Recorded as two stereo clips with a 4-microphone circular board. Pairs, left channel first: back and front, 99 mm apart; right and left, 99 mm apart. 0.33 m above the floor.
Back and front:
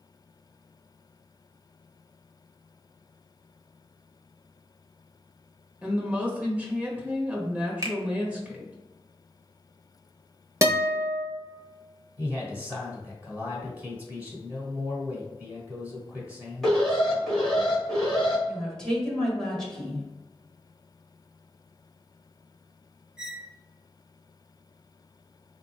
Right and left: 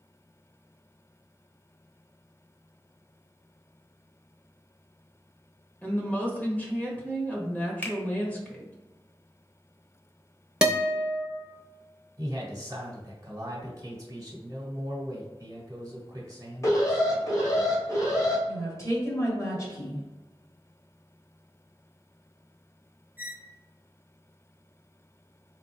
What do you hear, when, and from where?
5.8 s a woman speaking: 50° right, 1.1 m
7.8 s a finger snap: 30° right, 0.9 m
10.6 s a guitar: 20° left, 1.1 m
12.2 s a man speaking: 65° left, 1.6 m
16.6 s an alarm: 100° right, 1.8 m
18.5 s a woman speaking: 105° right, 1.6 m
23.2 s a squeak: 60° left, 0.5 m